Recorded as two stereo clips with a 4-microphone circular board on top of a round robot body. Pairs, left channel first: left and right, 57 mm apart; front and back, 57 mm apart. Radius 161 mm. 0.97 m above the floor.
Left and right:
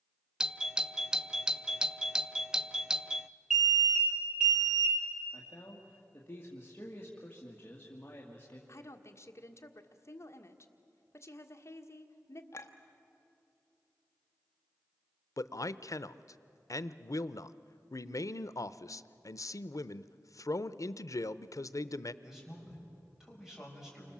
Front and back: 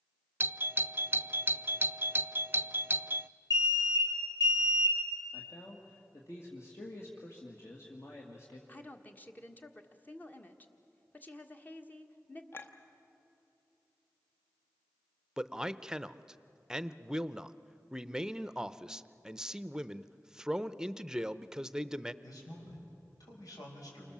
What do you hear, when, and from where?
0.4 s a doorbell: 160° right, 0.7 m
3.5 s an alarm: 10° right, 5.5 m
5.3 s a man speaking: 35° left, 2.5 m
8.7 s a woman speaking: 55° left, 1.6 m
12.5 s a clink: 50° left, 0.8 m
15.4 s a man speaking: 100° left, 0.8 m
22.2 s a man speaking: 5° right, 5.5 m